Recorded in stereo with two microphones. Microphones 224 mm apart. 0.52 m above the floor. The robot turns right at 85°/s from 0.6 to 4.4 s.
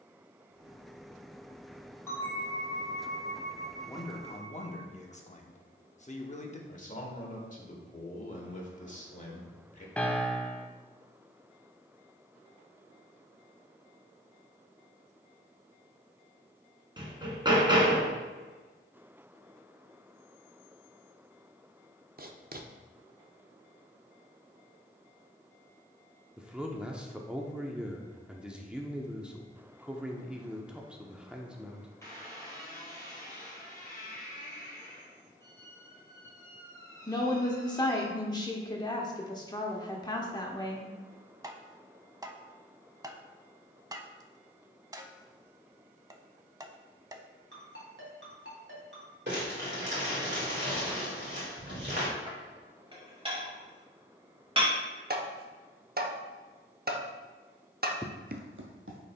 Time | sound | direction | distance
2.1 | a bell | 10° left | 2 m
3.8 | a man speaking | 15° left | 0.8 m
6.7 | a man speaking | 35° left (ahead or behind) | 1.4 m
10.0 | a piano | 5° left (ahead or behind) | 0.6 m
17.0 | hammering | 20° right (ahead or behind) | 1.4 m
22.2 | writing | 40° right (ahead or behind) | 0.6 m
26.4 | a man speaking | 5° right (ahead or behind) | 0.7 m
32.0 | a squeak | 10° left (ahead or behind) | 2.5 m
37.1 | a woman speaking | 20° left (ahead or behind) | 1.0 m
41.4 | tapping | 15° right (ahead or behind) | 0.5 m
47.5 | a ringtone | 55° right (ahead or behind) | 2.5 m
49.3 | crumpling | 50° right (ahead or behind) | 2 m
52.3 | dishes clattering | 25° right (ahead or behind) | 1.6 m
55.1 | tapping | 45° right (ahead or behind) | 0.7 m
58.0 | running footsteps | 15° right (ahead or behind) | 0.7 m